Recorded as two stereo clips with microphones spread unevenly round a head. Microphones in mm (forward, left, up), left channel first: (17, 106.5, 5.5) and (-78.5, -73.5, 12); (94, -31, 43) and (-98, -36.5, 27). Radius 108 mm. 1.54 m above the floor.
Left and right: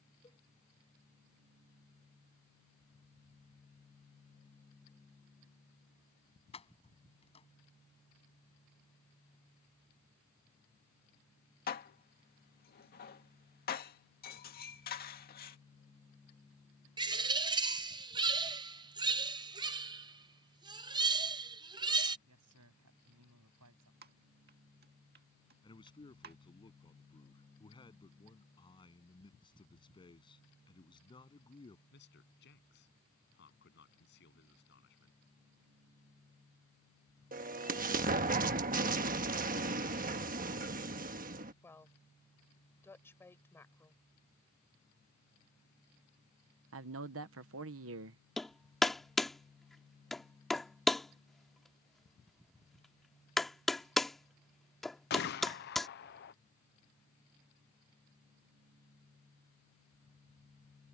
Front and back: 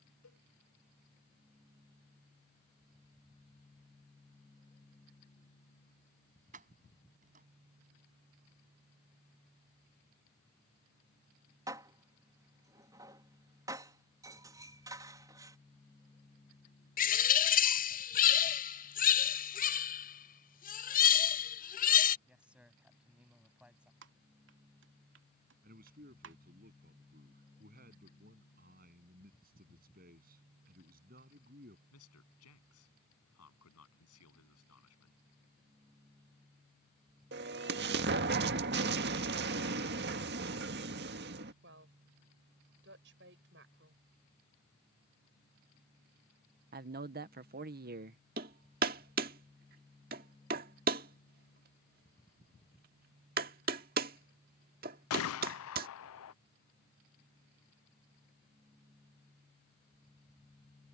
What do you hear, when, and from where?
0.2 s a cowbell: 10° right
6.5 s keys jangling: 125° left
11.7 s dishes clattering: 105° left
17.0 s a bird: 45° right
22.3 s a man speaking: 95° right
24.0 s typing on a keyboard: 155° right
25.6 s a man speaking: 130° left
31.9 s a man speaking: 15° left
37.3 s an explosion: 155° right
41.6 s a woman speaking: 140° left
46.7 s a man speaking: 135° right
48.4 s hammering: 155° left
55.1 s a gunshot: 15° left